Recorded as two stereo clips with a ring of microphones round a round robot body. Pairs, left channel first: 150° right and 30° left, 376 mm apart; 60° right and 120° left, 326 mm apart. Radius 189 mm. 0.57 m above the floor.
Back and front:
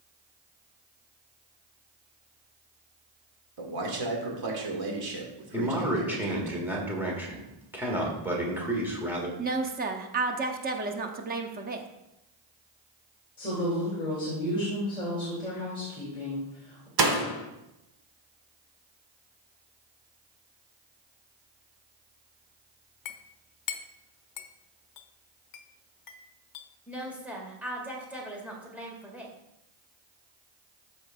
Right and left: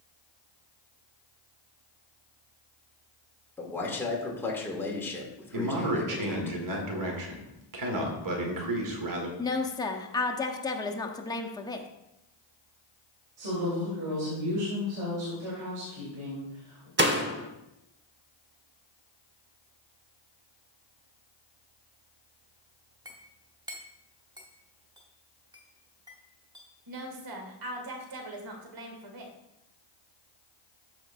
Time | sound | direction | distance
3.6 | a man speaking | 20° left | 2 m
5.5 | a man speaking | 115° left | 2.0 m
9.4 | a woman speaking | 5° left | 0.8 m
13.4 | a woman speaking | 135° left | 3.5 m
17.0 | a door slam | 65° left | 1.1 m
23.1 | a clink | 165° right | 0.7 m
26.9 | a woman speaking | 115° left | 1.9 m